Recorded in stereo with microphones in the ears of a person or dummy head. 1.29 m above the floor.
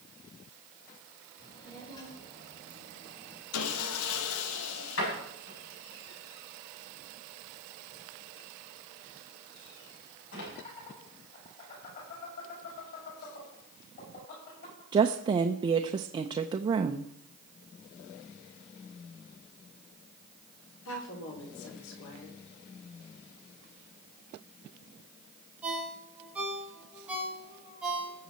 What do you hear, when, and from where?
1.4 s a child speaking: 20° left (ahead or behind), 3.5 m
3.5 s sawing: 75° left (ahead or behind), 1.2 m
5.0 s a door slam: 80° left, 7 m
10.6 s laughter: 50° left (ahead or behind), 8.5 m
14.9 s a woman speaking: 20° right (ahead or behind), 0.5 m
20.9 s a woman speaking: 75° left (ahead or behind), 3.5 m
25.6 s a ringtone: 10° right (ahead or behind), 3 m